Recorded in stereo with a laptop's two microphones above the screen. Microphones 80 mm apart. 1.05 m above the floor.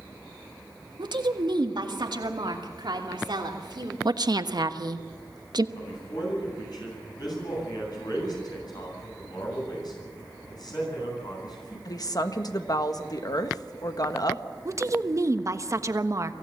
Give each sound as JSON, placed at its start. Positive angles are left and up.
{"t": 1.0, "sound": "a woman speaking", "side_deg": -65, "distance_m": 1.6}
{"t": 4.0, "sound": "a woman speaking", "side_deg": -55, "distance_m": 1.1}
{"t": 5.8, "sound": "a man speaking", "side_deg": 60, "distance_m": 10.0}
{"t": 11.8, "sound": "a woman speaking", "side_deg": 50, "distance_m": 1.5}
{"t": 14.7, "sound": "a woman speaking", "side_deg": -40, "distance_m": 1.3}